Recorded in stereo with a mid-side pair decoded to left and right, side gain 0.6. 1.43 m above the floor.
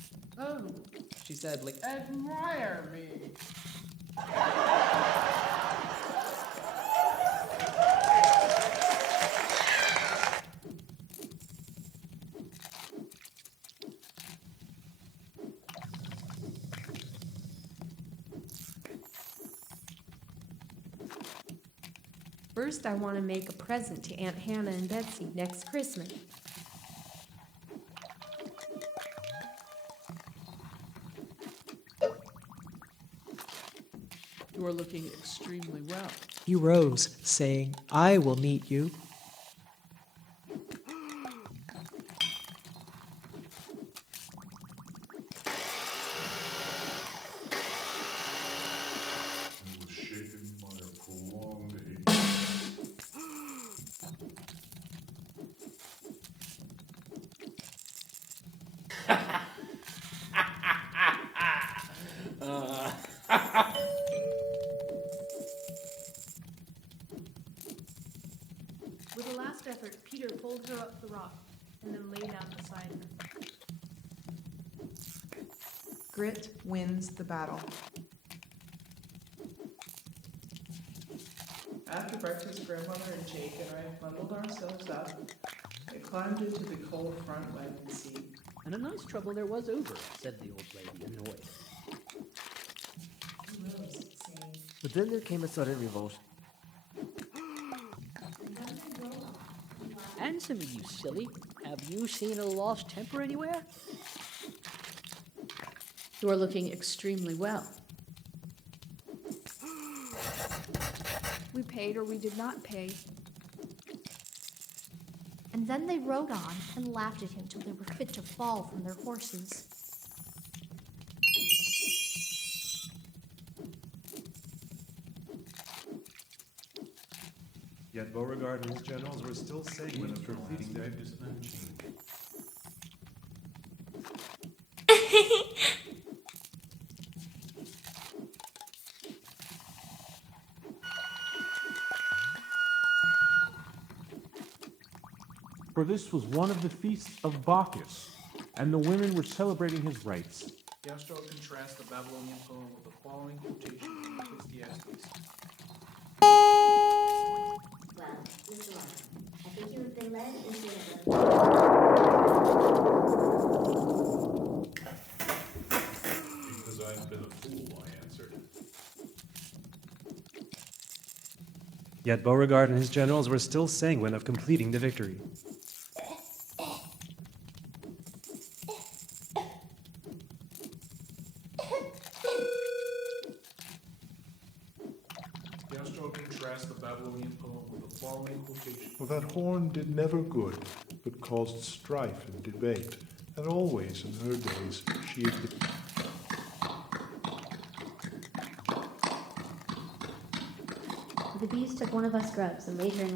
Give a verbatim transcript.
Oh, she said, like, admire me. First, I want to make a present to Aunt Hannah and Betsy next Christmas. You are looking extremely well. He rose, saying, I will meet you. With a last effort, Peter pulled her up the rock and then lay down beside her. Grit wins the battle. After breakfast, Grandmother and Jake and I bundled ourselves up and climbed into the cold front wagon seat. And a nice trouble there was over, said the old lady, annoyed. He rose, saying, but then there came a sudden revolt. Answer me, you silly. Have you seen a lost temper anywhere? You are looking extremely well. We paid or we did not pay. And then they rode on and laughed at him till they were fit to fall from their horses. Yet Beauregard and his generals were still sanguine after a fleeting day. For this was one of the feasts of Bacchus, and the women were celebrating his rites. Jastrow contrasts the Babylonian poem with the following quotation from Ecclesiastes. Well, Mister Lyon, I think you have been led into a... Because I've been a fool, I answered. Yet Beauregard and his generals were still sanguine of completing the victory. Jastrow contrasts the Babylonian poem with the following quotation. For that horn did never good, but caused strife and debate, and always in her days she had been... The beast took one of us grubs and laid her in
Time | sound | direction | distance
0.4 | a man speaking | 35° right | 1.4 m
1.8 | a woman speaking | 5° right | 3.5 m
4.2 | laughter | 70° right | 0.5 m
9.4 | a cat meowing | 70° right | 8.5 m
15.8 | a gunshot | 50° right | 5.5 m
22.6 | a woman speaking | 30° right | 1.2 m
28.2 | a violin | 65° right | 8 m
32.0 | a cowbell | 15° left | 0.5 m
34.6 | a woman speaking | 10° left | 0.8 m
36.5 | a woman speaking | 15° left | 0.6 m
42.2 | a clink | 20° left | 1.7 m
45.4 | a blender | 5° left | 1.7 m
49.6 | a man speaking | 60° right | 5.5 m
52.1 | a snare drum | 15° left | 2.5 m
58.9 | laughter | 25° right | 1.8 m
63.7 | a doorbell | 65° right | 6 m
69.1 | a woman speaking | 55° right | 2 m
76.1 | a woman speaking | 30° left | 1.8 m
81.9 | a woman speaking | 70° right | 3.5 m
88.7 | a man speaking | 30° right | 0.8 m
93.5 | a woman speaking | 65° right | 8 m
94.8 | a man speaking | 55° left | 0.6 m
98.4 | a woman speaking | 65° right | 8 m
100.2 | a man speaking | 35° right | 0.6 m
106.2 | a woman speaking | 25° right | 1.3 m
110.1 | writing | 10° left | 0.8 m
111.5 | a woman speaking | 50° left | 0.6 m
115.5 | a woman speaking | 30° right | 1.0 m
121.2 | a chime | 15° right | 1.3 m
127.9 | a man speaking | 25° left | 2.5 m
129.9 | a man speaking | 55° right | 3.5 m
134.9 | a giggle | 5° right | 0.9 m
140.8 | a flute | 30° right | 2.5 m
145.8 | a man speaking | 45° right | 0.6 m
150.8 | a man speaking | 55° right | 2 m
156.2 | a guitar | 30° left | 0.5 m
158.0 | a woman speaking | 65° right | 6.5 m
161.1 | an explosion | 25° left | 1.0 m
164.8 | a squeak | 40° right | 1.7 m
166.3 | a man speaking | 65° right | 5 m
172.1 | a man speaking | 35° right | 0.7 m
176.0 | a cough | 40° right | 1.2 m
182.2 | a phone ringing | 10° left | 1.6 m
185.7 | a man speaking | 70° right | 4.5 m
189.0 | a man speaking | 20° left | 2 m
194.5 | a clap | 65° right | 9 m
201.3 | a woman speaking | 40° right | 1.4 m